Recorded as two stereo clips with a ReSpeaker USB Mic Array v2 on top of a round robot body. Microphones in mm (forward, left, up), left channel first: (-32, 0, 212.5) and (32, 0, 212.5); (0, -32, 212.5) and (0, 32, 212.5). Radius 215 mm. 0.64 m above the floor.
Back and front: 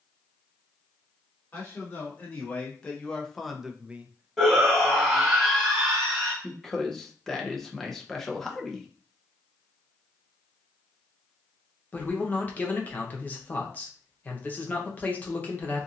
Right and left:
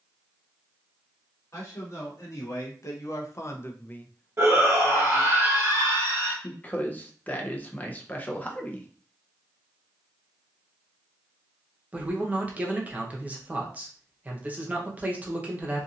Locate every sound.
1.5 s a man speaking: 120° right, 1.4 m; by 5.4 s 30° left, 0.9 m
4.4 s a shout: 90° left, 1.4 m
6.4 s a man speaking: 105° right, 0.9 m
11.9 s a man speaking: 140° left, 1.1 m